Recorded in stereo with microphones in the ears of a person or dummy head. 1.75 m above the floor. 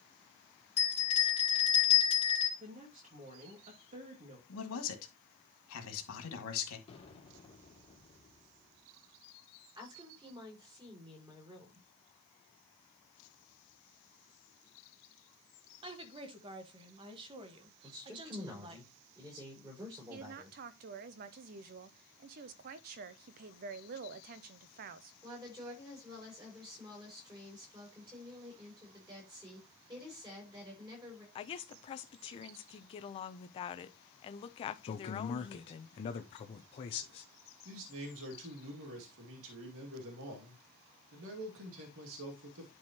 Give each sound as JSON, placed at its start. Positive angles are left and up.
{"t": 0.8, "sound": "a bell", "side_deg": 35, "distance_m": 2.5}
{"t": 2.6, "sound": "a woman speaking", "side_deg": -40, "distance_m": 2.5}
{"t": 4.5, "sound": "a man speaking", "side_deg": 80, "distance_m": 2.5}
{"t": 6.9, "sound": "an explosion", "side_deg": 35, "distance_m": 2.5}
{"t": 9.8, "sound": "a woman speaking", "side_deg": -25, "distance_m": 5.0}
{"t": 15.8, "sound": "a woman speaking", "side_deg": -25, "distance_m": 1.5}
{"t": 17.8, "sound": "a man speaking", "side_deg": -25, "distance_m": 5.5}
{"t": 20.1, "sound": "a woman speaking", "side_deg": -40, "distance_m": 0.6}
{"t": 25.2, "sound": "a woman speaking", "side_deg": -25, "distance_m": 5.0}
{"t": 31.4, "sound": "a woman speaking", "side_deg": 30, "distance_m": 0.7}
{"t": 34.9, "sound": "a man speaking", "side_deg": 30, "distance_m": 0.6}
{"t": 37.6, "sound": "a man speaking", "side_deg": -70, "distance_m": 2.5}